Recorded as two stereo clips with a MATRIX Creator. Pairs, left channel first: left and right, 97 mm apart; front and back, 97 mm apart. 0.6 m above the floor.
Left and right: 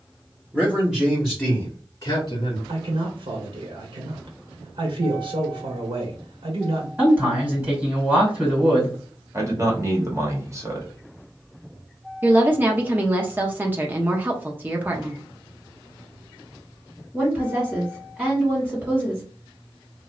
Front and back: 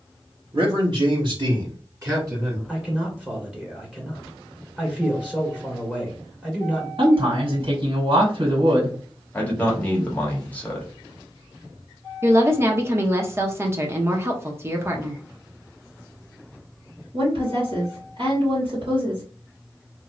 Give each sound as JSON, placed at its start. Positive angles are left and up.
{"t": 0.5, "sound": "a man speaking", "azimuth_deg": -160, "distance_m": 1.7}
{"t": 2.7, "sound": "a man speaking", "azimuth_deg": -100, "distance_m": 1.3}
{"t": 7.0, "sound": "a man speaking", "azimuth_deg": -165, "distance_m": 2.5}
{"t": 9.3, "sound": "a man speaking", "azimuth_deg": -60, "distance_m": 1.2}
{"t": 12.2, "sound": "a woman speaking", "azimuth_deg": -145, "distance_m": 0.7}
{"t": 17.1, "sound": "a woman speaking", "azimuth_deg": -175, "distance_m": 2.0}